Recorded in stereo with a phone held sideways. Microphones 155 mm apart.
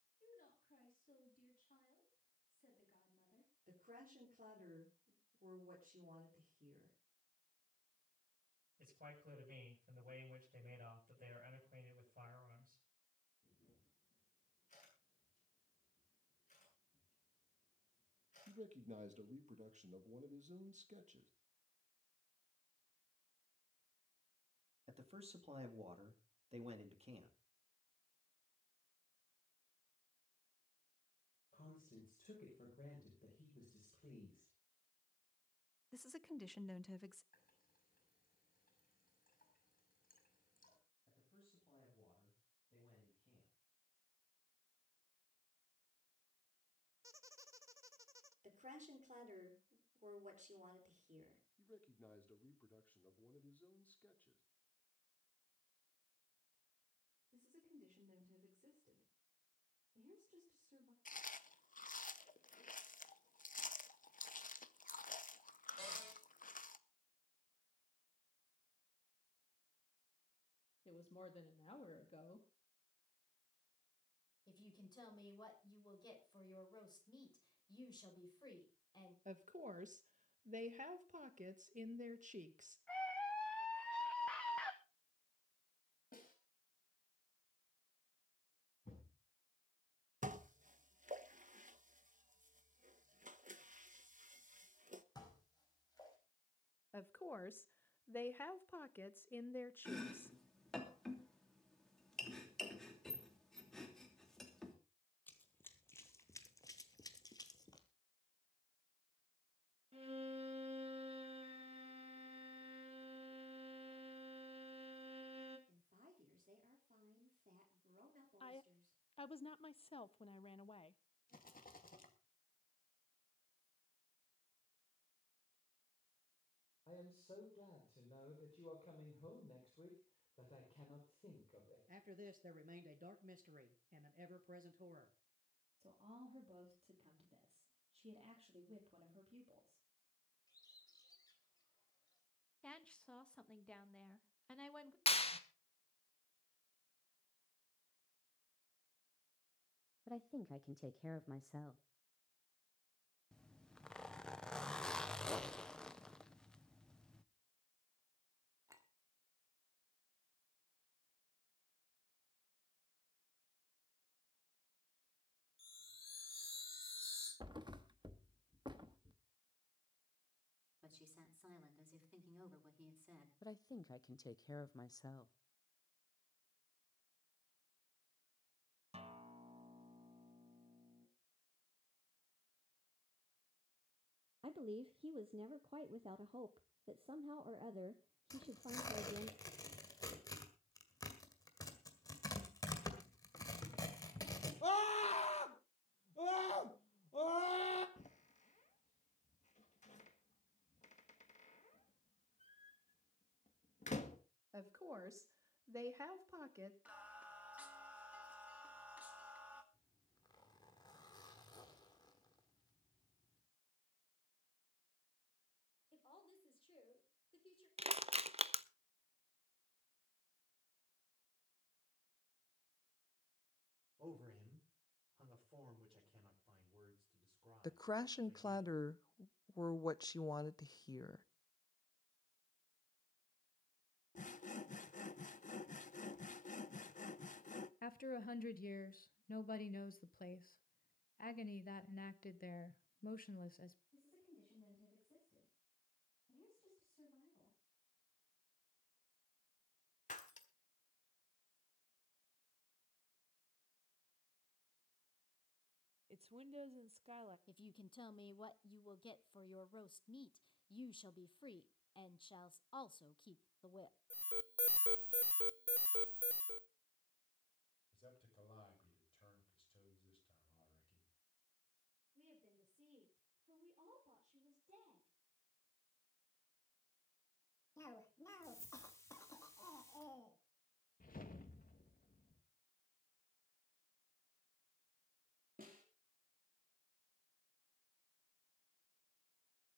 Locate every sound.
0.2 s a woman speaking: 65° left (ahead or behind), 9 m
3.7 s a woman speaking: 85° right, 4.5 m
8.8 s a man speaking: 85° right, 6.5 m
13.4 s a camera shutter: 60° left (ahead or behind), 9.5 m
18.5 s a man speaking: 55° right (ahead or behind), 2 m
24.9 s a man speaking: 45° right (ahead or behind), 2.5 m
31.5 s a woman speaking: 70° left (ahead or behind), 6 m
35.9 s a woman speaking: centre (ahead or behind), 0.7 m
37.3 s a running tap: 85° left, 6 m
41.1 s a man speaking: 40° left (ahead or behind), 8 m
47.0 s a squeak: 20° right (ahead or behind), 0.7 m
48.4 s a woman speaking: 60° right (ahead or behind), 4.5 m
51.6 s a man speaking: 10° left (ahead or behind), 3 m
57.3 s a woman speaking: 65° right (ahead or behind), 3.5 m
61.0 s chewing: 65° left (ahead or behind), 0.7 m
65.8 s a cupboard door: 40° left (ahead or behind), 8 m
70.8 s a woman speaking: 45° left (ahead or behind), 1.8 m
74.5 s a woman speaking: 30° left (ahead or behind), 5.5 m
79.2 s a woman speaking: 60° right (ahead or behind), 1.6 m
82.9 s a scream: 10° left (ahead or behind), 1.1 m
86.1 s a snare drum: 80° left, 4.5 m
88.8 s a thud: 50° left (ahead or behind), 6.5 m
90.2 s dishes clattering: 65° right (ahead or behind), 0.8 m
95.2 s dishes clattering: 30° left (ahead or behind), 5 m
96.9 s a woman speaking: 15° left (ahead or behind), 0.9 m
99.8 s chopping: 5° left (ahead or behind), 3 m
105.3 s running footsteps: 10° left (ahead or behind), 2.0 m; by 107.9 s 25° left (ahead or behind), 1.6 m
109.9 s a violin: 45° right (ahead or behind), 2 m
115.7 s a woman speaking: 70° right (ahead or behind), 3.5 m
118.4 s a woman speaking: 40° left (ahead or behind), 0.6 m
121.3 s a rattle: 80° left, 2 m
126.9 s a man speaking: 45° left (ahead or behind), 5 m
131.9 s a man speaking: 70° right (ahead or behind), 1.5 m
135.8 s a woman speaking: 45° right (ahead or behind), 3.5 m
140.5 s a bird: 25° left (ahead or behind), 3.5 m
142.6 s a woman speaking: 5° left (ahead or behind), 1.4 m
145.1 s a clap: 45° left (ahead or behind), 1.2 m
150.1 s a woman speaking: centre (ahead or behind), 0.6 m
153.3 s a zipper: 5° left (ahead or behind), 0.9 m
158.7 s a clink: 20° right (ahead or behind), 1.7 m
165.6 s a chime: 45° left (ahead or behind), 10 m
167.4 s a thud: 30° right (ahead or behind), 1.1 m
170.8 s a woman speaking: 10° right (ahead or behind), 5 m
173.4 s a woman speaking: 25° left (ahead or behind), 0.6 m
178.9 s a guitar: 45° right (ahead or behind), 1.7 m
184.4 s a woman speaking: 40° right (ahead or behind), 0.8 m
188.3 s tearing paper: 25° left (ahead or behind), 2.0 m
194.6 s a scream: 50° left (ahead or behind), 1.9 m
198.0 s a door slam: 55° left (ahead or behind), 1.5 m
204.5 s a woman speaking: 20° right (ahead or behind), 2 m
206.8 s singing: 10° right (ahead or behind), 2 m
209.7 s a zipper: 30° left (ahead or behind), 2.5 m
215.9 s a woman speaking: 40° left (ahead or behind), 4.5 m
217.8 s crushing: 45° right (ahead or behind), 0.6 m
224.0 s a man speaking: 35° right (ahead or behind), 5.5 m
227.6 s a woman speaking: 25° left (ahead or behind), 0.6 m
234.2 s sawing: 60° left (ahead or behind), 0.5 m
237.8 s a woman speaking: 85° left, 1.0 m
243.9 s a woman speaking: 40° left (ahead or behind), 8 m
250.1 s breaking glass: 60° left (ahead or behind), 1.6 m
256.1 s a woman speaking: 45° right (ahead or behind), 0.7 m
257.5 s a woman speaking: 35° left (ahead or behind), 0.6 m
264.1 s an alarm: 15° left (ahead or behind), 0.7 m
267.9 s a man speaking: 40° left (ahead or behind), 8 m
272.1 s a woman speaking: 55° right (ahead or behind), 4.5 m
277.8 s a cough: 20° left (ahead or behind), 2 m
281.0 s a whoosh: 75° left (ahead or behind), 1.6 m
285.6 s a snare drum: 75° right (ahead or behind), 3.5 m